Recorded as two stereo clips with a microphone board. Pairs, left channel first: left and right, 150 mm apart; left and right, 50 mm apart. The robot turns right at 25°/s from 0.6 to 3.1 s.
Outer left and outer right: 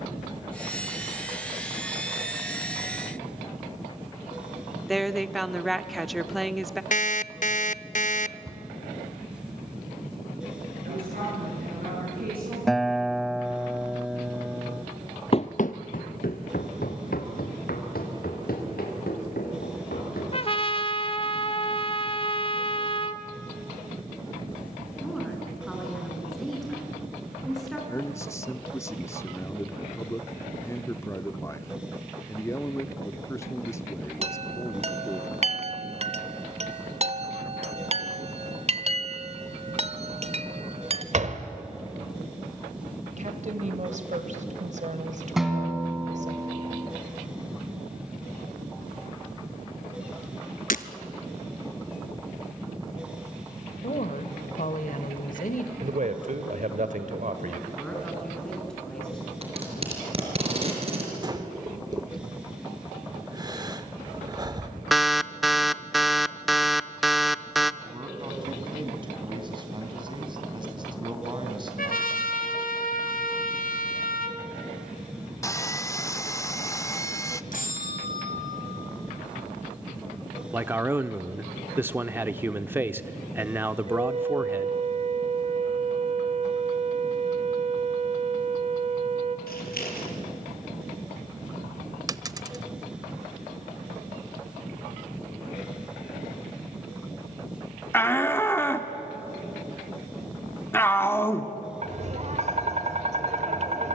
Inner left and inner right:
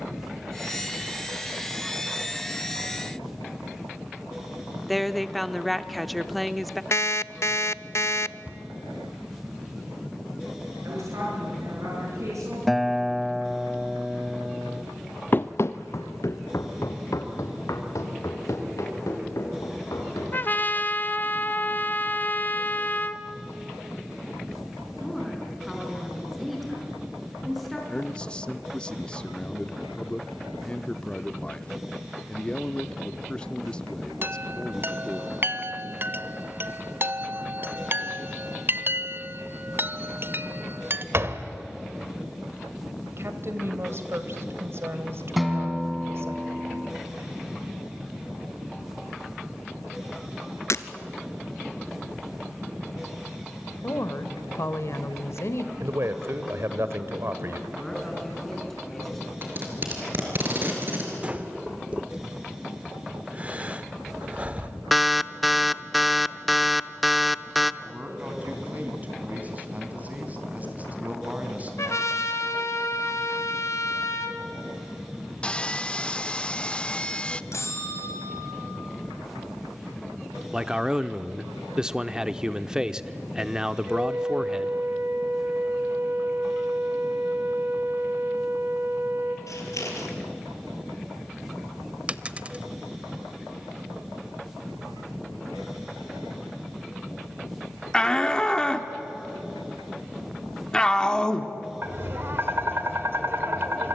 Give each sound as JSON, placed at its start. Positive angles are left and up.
{"t": 4.9, "sound": "a woman speaking", "side_deg": 0, "distance_m": 0.8}
{"t": 6.9, "sound": "an alarm clock", "side_deg": 60, "distance_m": 0.5}
{"t": 8.4, "sound": "a cupboard door", "side_deg": -25, "distance_m": 1.8}
{"t": 10.8, "sound": "a woman speaking", "side_deg": -80, "distance_m": 7.0}
{"t": 12.7, "sound": "a guitar", "side_deg": 0, "distance_m": 1.0}
{"t": 15.3, "sound": "running footsteps", "side_deg": 40, "distance_m": 0.6}
{"t": 20.3, "sound": "a trumpet", "side_deg": 40, "distance_m": 1.1}
{"t": 25.0, "sound": "a woman speaking", "side_deg": 0, "distance_m": 6.0}
{"t": 27.9, "sound": "a man speaking", "side_deg": 20, "distance_m": 0.8}
{"t": 34.2, "sound": "a chime", "side_deg": -45, "distance_m": 0.9}
{"t": 41.1, "sound": "a door slam", "side_deg": -55, "distance_m": 1.6}
{"t": 43.2, "sound": "a woman speaking", "side_deg": -55, "distance_m": 2.0}
{"t": 45.4, "sound": "a guitar", "side_deg": -5, "distance_m": 3.5}
{"t": 50.7, "sound": "breaking glass", "side_deg": 65, "distance_m": 1.0}
{"t": 53.8, "sound": "a woman speaking", "side_deg": 65, "distance_m": 1.7}
{"t": 55.8, "sound": "a man speaking", "side_deg": -55, "distance_m": 1.9}
{"t": 57.7, "sound": "a man speaking", "side_deg": 5, "distance_m": 6.5}
{"t": 59.4, "sound": "tape being pulled", "side_deg": -40, "distance_m": 4.5}
{"t": 61.2, "sound": "breathing", "side_deg": -25, "distance_m": 1.1}
{"t": 64.9, "sound": "an alarm", "side_deg": 0, "distance_m": 0.6}
{"t": 67.8, "sound": "a man speaking", "side_deg": -30, "distance_m": 3.5}
{"t": 71.8, "sound": "a trumpet", "side_deg": 70, "distance_m": 2.5}
{"t": 75.4, "sound": "sawing", "side_deg": 20, "distance_m": 0.6}
{"t": 77.5, "sound": "a bell", "side_deg": 65, "distance_m": 3.5}
{"t": 80.5, "sound": "a man speaking", "side_deg": -15, "distance_m": 0.8}
{"t": 83.9, "sound": "a flute", "side_deg": -45, "distance_m": 2.0}
{"t": 89.5, "sound": "scissors", "side_deg": 85, "distance_m": 4.5}
{"t": 92.1, "sound": "a dropped coin", "side_deg": -25, "distance_m": 0.6}
{"t": 97.9, "sound": "a shout", "side_deg": 15, "distance_m": 1.3}
{"t": 101.8, "sound": "tapping", "side_deg": -50, "distance_m": 2.0}